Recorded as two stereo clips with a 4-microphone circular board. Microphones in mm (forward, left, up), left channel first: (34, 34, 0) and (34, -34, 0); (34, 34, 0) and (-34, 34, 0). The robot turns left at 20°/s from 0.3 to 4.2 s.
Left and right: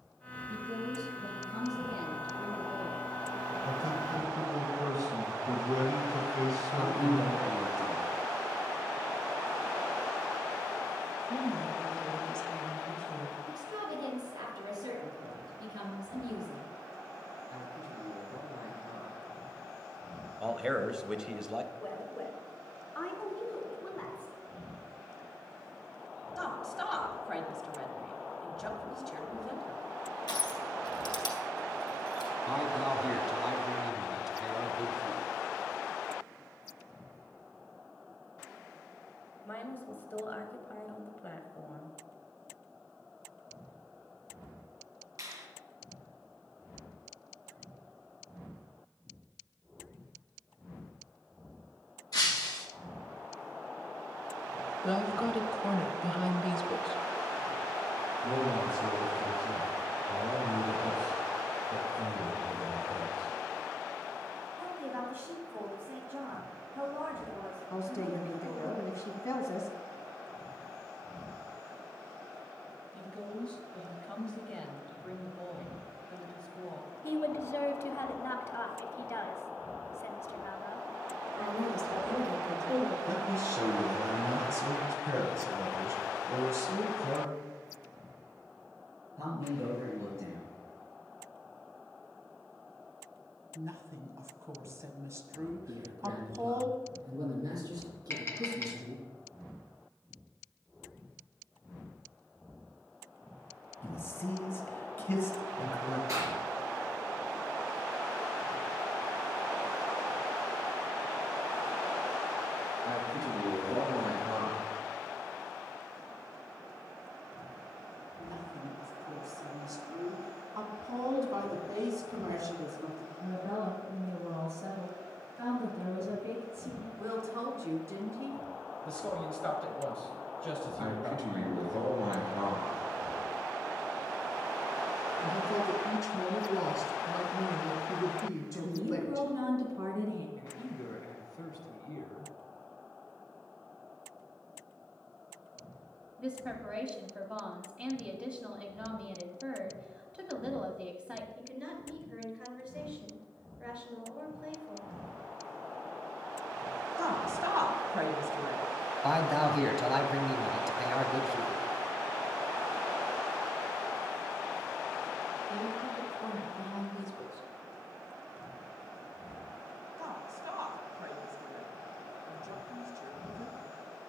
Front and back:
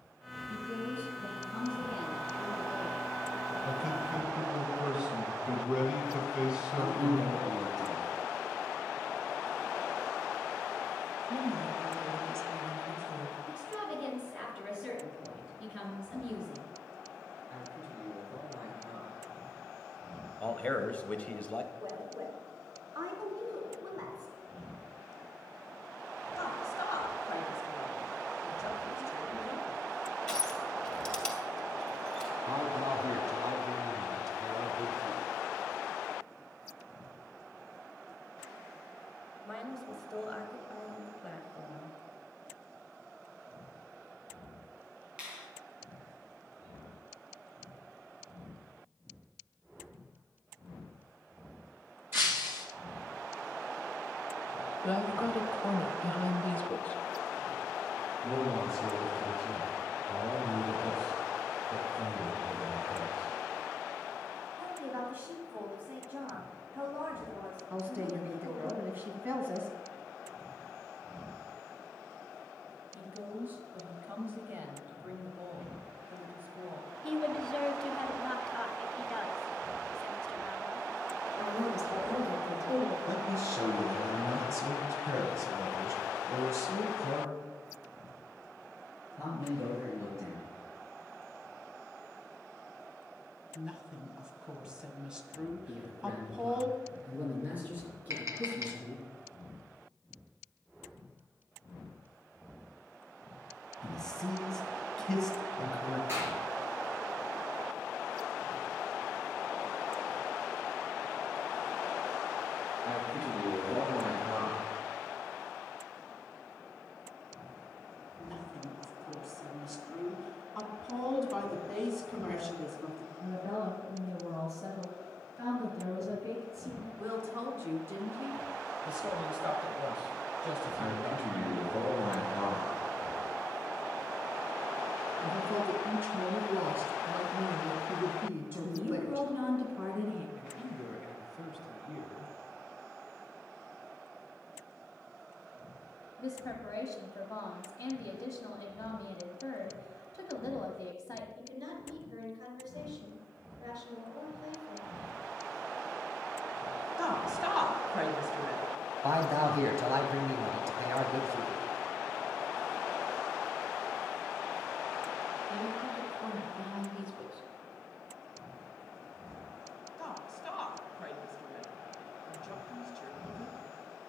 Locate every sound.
0.5 s a woman speaking: 50° right, 3.5 m; by 3.5 s 110° right, 3.5 m
3.6 s a man speaking: 95° right, 2.5 m; by 7.5 s 105° right, 2.5 m
6.8 s a man speaking: 170° right, 2.5 m
11.3 s a woman speaking: 160° left, 1.5 m
13.5 s a woman speaking: 105° right, 4 m
17.5 s a man speaking: 125° right, 4.5 m
20.4 s a man speaking: 25° right, 0.9 m
21.7 s a woman speaking: 160° left, 3 m
26.4 s a woman speaking: 10° left, 1.7 m
30.3 s crushing: 80° left, 2 m
32.5 s a man speaking: 175° right, 1.6 m
39.5 s a woman speaking: 80° left, 1.4 m
45.2 s a finger snap: 110° right, 2.5 m
52.1 s breaking glass: 120° left, 1.8 m
54.8 s a woman speaking: 20° left, 0.9 m
58.2 s a man speaking: 90° right, 6 m
64.6 s a woman speaking: 135° right, 1.5 m
67.7 s a woman speaking: 125° left, 2 m
72.9 s a woman speaking: 155° left, 1.7 m
77.0 s a woman speaking: 75° left, 1.2 m
81.4 s a woman speaking: 135° right, 5 m
83.1 s a man speaking: 135° right, 4 m
89.2 s a man speaking: 135° right, 5.5 m
93.5 s a woman speaking: 110° right, 1.4 m
95.7 s a man speaking: 115° right, 5 m
98.1 s tapping: 145° left, 2.5 m
103.8 s a man speaking: 75° left, 1.8 m
106.1 s a clap: 125° right, 4.5 m
112.8 s a man speaking: 115° right, 5 m
118.2 s a woman speaking: 90° right, 2.5 m
123.2 s a woman speaking: 140° right, 5.5 m
127.0 s a woman speaking: 130° right, 2.5 m
128.8 s a man speaking: 140° left, 1.4 m
130.8 s a man speaking: 110° right, 4 m
135.2 s a woman speaking: 125° left, 3.5 m
138.5 s a woman speaking: 120° right, 3.5 m
140.4 s a man speaking: 95° left, 2 m
146.2 s a woman speaking: 20° right, 1.3 m
151.3 s a woman speaking: 165° right, 3.5 m
157.0 s a woman speaking: 105° right, 1.7 m
159.0 s a man speaking: 175° right, 1.3 m
165.5 s a woman speaking: 115° left, 2 m
170.0 s a woman speaking: 80° right, 1.7 m